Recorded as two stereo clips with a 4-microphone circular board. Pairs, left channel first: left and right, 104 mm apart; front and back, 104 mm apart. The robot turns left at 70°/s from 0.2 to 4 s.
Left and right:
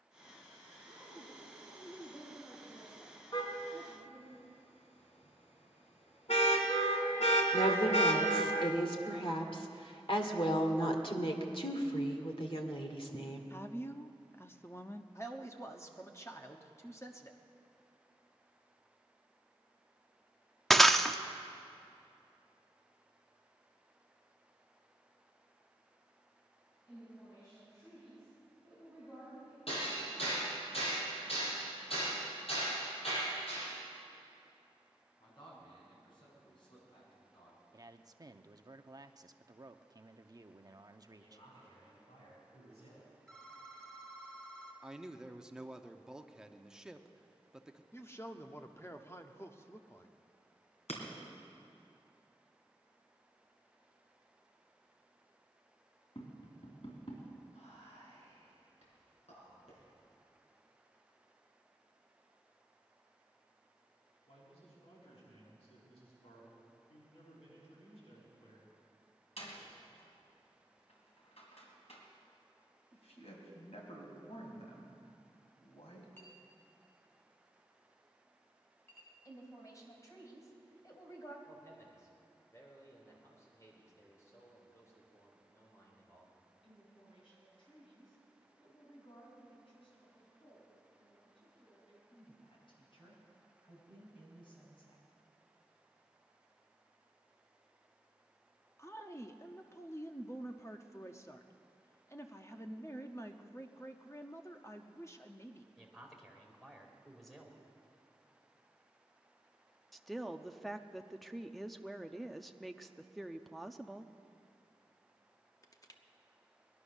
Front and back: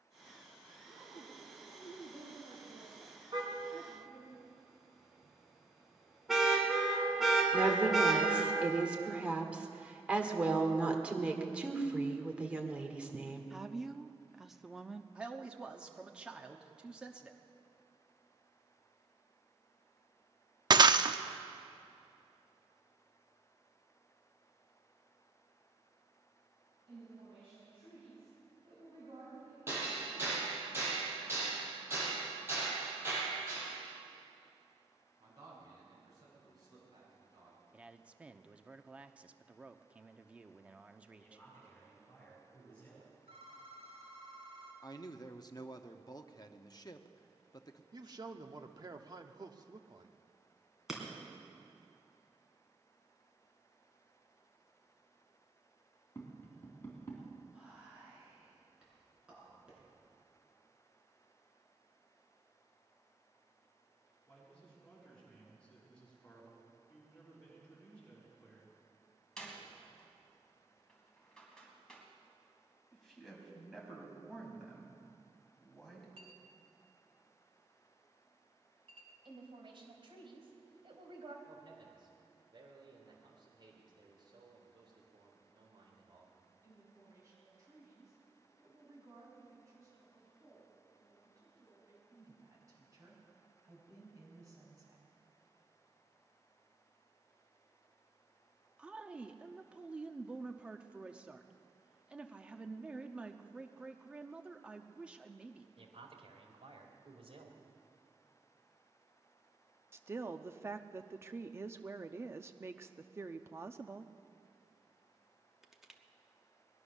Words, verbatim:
Nevertheless, it is perhaps as well not to make too free with a young lady's name. Have you? Asked the woman. I always was, from a child, too sensitive. In the formation of trees, it will regard the My dog man imperceptibly slipped back to the dog. It added spin to its vertical axis, but the rope came into view within arm's reach. The operator inquired who was dead. I knew there was no other bulkhead in the ship, but the... You've shown them what a pair of hind hoofs look like. Why, this is Roger's man, says Missus Carlin. You've never been introduced anywhere. If you have never worn them, why... In the formation of trees, it will regard... Oh heavens! Verily in the house of Hades there is soul in ghostly form with no mind at all. In the formation of trees, it will regard the interest of the whole, more particularly... Read that, teacher. I've been in the sunset. I am Napoleon Bonaparte Froissart. And if I haven't married my great-great-grandmother, I wish I maybe. The apothecary inquired who was ill. Still, the fact that the tree is where it is makes the theory plausible.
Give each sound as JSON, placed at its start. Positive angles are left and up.
{"t": 0.8, "sound": "a woman speaking", "azimuth_deg": -45, "distance_m": 8.0}
{"t": 3.3, "sound": "a car horn", "azimuth_deg": 140, "distance_m": 2.0}
{"t": 7.5, "sound": "a woman speaking", "azimuth_deg": 105, "distance_m": 1.8}
{"t": 13.5, "sound": "a woman speaking", "azimuth_deg": 95, "distance_m": 0.6}
{"t": 15.2, "sound": "a man speaking", "azimuth_deg": 110, "distance_m": 1.1}
{"t": 20.7, "sound": "breaking glass", "azimuth_deg": 175, "distance_m": 0.5}
{"t": 26.9, "sound": "a woman speaking", "azimuth_deg": 145, "distance_m": 5.0}
{"t": 29.7, "sound": "hammering", "azimuth_deg": 110, "distance_m": 7.5}
{"t": 35.2, "sound": "a man speaking", "azimuth_deg": 125, "distance_m": 6.0}
{"t": 37.7, "sound": "a man speaking", "azimuth_deg": -110, "distance_m": 0.7}
{"t": 41.2, "sound": "a man speaking", "azimuth_deg": 75, "distance_m": 6.0}
{"t": 43.3, "sound": "a phone ringing", "azimuth_deg": 175, "distance_m": 3.0}
{"t": 44.8, "sound": "a man speaking", "azimuth_deg": -10, "distance_m": 0.7}
{"t": 47.9, "sound": "a man speaking", "azimuth_deg": 145, "distance_m": 0.9}
{"t": 50.9, "sound": "breaking glass", "azimuth_deg": 95, "distance_m": 3.0}
{"t": 56.1, "sound": "tapping", "azimuth_deg": 70, "distance_m": 3.0}
{"t": 57.5, "sound": "whispering", "azimuth_deg": 100, "distance_m": 7.5}
{"t": 64.3, "sound": "a man speaking", "azimuth_deg": 80, "distance_m": 6.5}
{"t": 69.4, "sound": "a door slam", "azimuth_deg": 80, "distance_m": 3.0}
{"t": 72.9, "sound": "a man speaking", "azimuth_deg": 85, "distance_m": 4.0}
{"t": 76.2, "sound": "a clink", "azimuth_deg": 160, "distance_m": 2.5}
{"t": 79.2, "sound": "a woman speaking", "azimuth_deg": 145, "distance_m": 3.0}
{"t": 81.5, "sound": "a man speaking", "azimuth_deg": 145, "distance_m": 2.5}
{"t": 86.6, "sound": "a woman speaking", "azimuth_deg": 120, "distance_m": 5.5}
{"t": 92.1, "sound": "a woman speaking", "azimuth_deg": 120, "distance_m": 4.5}
{"t": 98.8, "sound": "a woman speaking", "azimuth_deg": 110, "distance_m": 0.8}
{"t": 105.8, "sound": "a man speaking", "azimuth_deg": 180, "distance_m": 2.5}
{"t": 109.9, "sound": "a woman speaking", "azimuth_deg": 180, "distance_m": 0.6}
{"t": 115.6, "sound": "crushing", "azimuth_deg": 95, "distance_m": 0.9}